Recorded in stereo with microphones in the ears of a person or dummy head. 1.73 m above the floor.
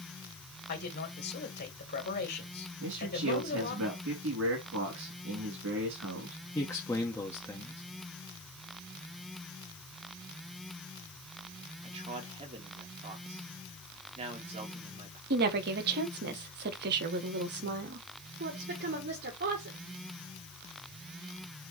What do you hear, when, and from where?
0.7 s a man speaking: 55° left (ahead or behind), 2.5 m
2.8 s a man speaking: 75° right (ahead or behind), 3 m
6.5 s a man speaking: 15° left (ahead or behind), 1.1 m
11.8 s a man speaking: 40° right (ahead or behind), 2.5 m
15.3 s a woman speaking: 60° right (ahead or behind), 1.4 m
18.4 s a woman speaking: 60° right (ahead or behind), 4.5 m